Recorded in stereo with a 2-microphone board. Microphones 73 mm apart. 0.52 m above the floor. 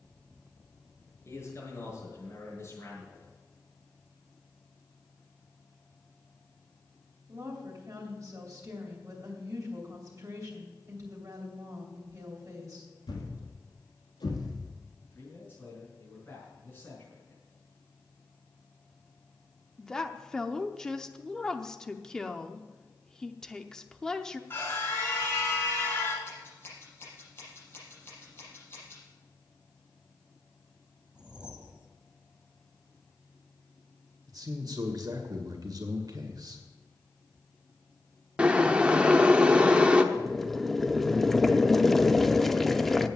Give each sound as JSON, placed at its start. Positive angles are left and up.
{"t": 1.2, "sound": "a man speaking", "side_deg": 35, "distance_m": 6.5}
{"t": 7.3, "sound": "a woman speaking", "side_deg": -45, "distance_m": 3.0}
{"t": 13.1, "sound": "a thud", "side_deg": 80, "distance_m": 2.5}
{"t": 15.0, "sound": "a man speaking", "side_deg": 25, "distance_m": 5.0}
{"t": 19.8, "sound": "a woman speaking", "side_deg": 10, "distance_m": 0.7}
{"t": 24.5, "sound": "a scream", "side_deg": 30, "distance_m": 5.5}
{"t": 26.2, "sound": "scissors", "side_deg": 30, "distance_m": 6.5}
{"t": 31.1, "sound": "a whoosh", "side_deg": -15, "distance_m": 1.5}
{"t": 34.3, "sound": "a man speaking", "side_deg": -60, "distance_m": 1.7}
{"t": 38.4, "sound": "boiling", "side_deg": -15, "distance_m": 0.8}
{"t": 40.1, "sound": "boiling", "side_deg": 0, "distance_m": 0.5}